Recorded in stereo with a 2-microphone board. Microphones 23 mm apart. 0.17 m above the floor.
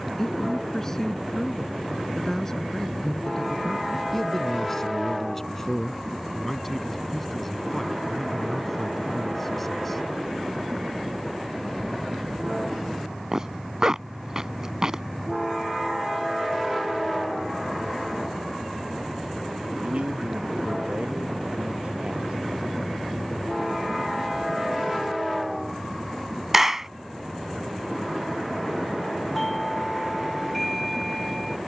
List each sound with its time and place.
0.2 s a woman speaking: 30° left (ahead or behind)
4.1 s a man speaking: 10° left (ahead or behind)
6.3 s a man speaking: 5° left (ahead or behind)
13.3 s a zipper: 30° right (ahead or behind)
19.8 s a man speaking: 70° right (ahead or behind)
26.5 s a clap: 15° right (ahead or behind)
29.4 s a doorbell: 5° right (ahead or behind)